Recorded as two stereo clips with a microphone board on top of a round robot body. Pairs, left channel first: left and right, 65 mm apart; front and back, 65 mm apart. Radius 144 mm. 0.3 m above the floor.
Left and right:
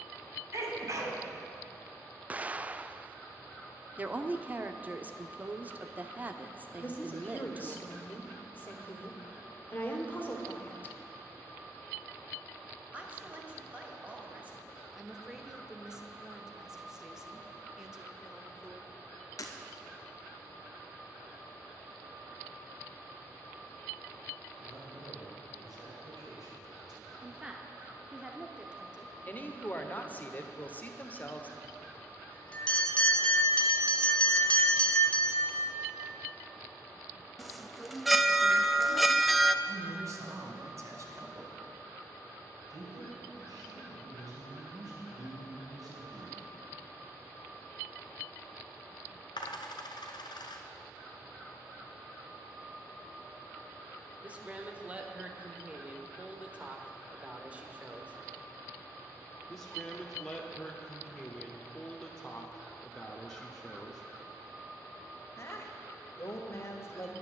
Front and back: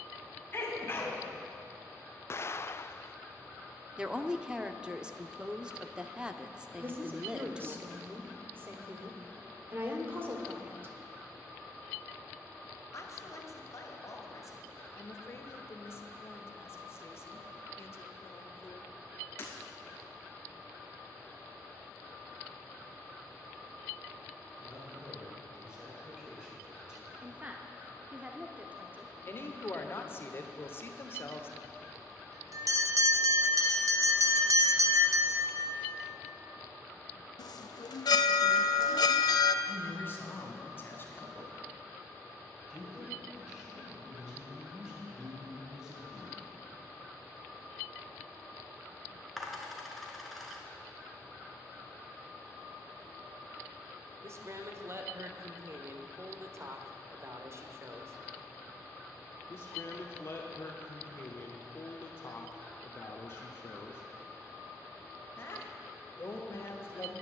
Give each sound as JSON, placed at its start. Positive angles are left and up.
{"t": 0.5, "sound": "a sneeze", "azimuth_deg": -60, "distance_m": 2.5}
{"t": 2.3, "sound": "an explosion", "azimuth_deg": -30, "distance_m": 0.5}
{"t": 4.0, "sound": "a woman speaking", "azimuth_deg": -120, "distance_m": 0.9}
{"t": 6.8, "sound": "a woman speaking", "azimuth_deg": 140, "distance_m": 1.7}
{"t": 12.9, "sound": "a woman speaking", "azimuth_deg": -25, "distance_m": 2.0}
{"t": 14.9, "sound": "a woman speaking", "azimuth_deg": -15, "distance_m": 1.3}
{"t": 19.4, "sound": "breaking glass", "azimuth_deg": 55, "distance_m": 0.9}
{"t": 24.6, "sound": "a man speaking", "azimuth_deg": -100, "distance_m": 4.5}
{"t": 27.2, "sound": "a woman speaking", "azimuth_deg": -150, "distance_m": 1.0}
{"t": 29.3, "sound": "a woman speaking", "azimuth_deg": 35, "distance_m": 1.2}
{"t": 31.6, "sound": "a bell", "azimuth_deg": 160, "distance_m": 1.4}
{"t": 37.4, "sound": "a chime", "azimuth_deg": 0, "distance_m": 0.6}
{"t": 39.6, "sound": "a man speaking", "azimuth_deg": -55, "distance_m": 2.5}
{"t": 42.7, "sound": "a man speaking", "azimuth_deg": -100, "distance_m": 4.0}
{"t": 49.4, "sound": "a dropped coin", "azimuth_deg": 90, "distance_m": 0.8}
{"t": 54.2, "sound": "a man speaking", "azimuth_deg": -155, "distance_m": 1.4}
{"t": 59.5, "sound": "a man speaking", "azimuth_deg": 10, "distance_m": 1.4}
{"t": 65.4, "sound": "a woman speaking", "azimuth_deg": 45, "distance_m": 1.7}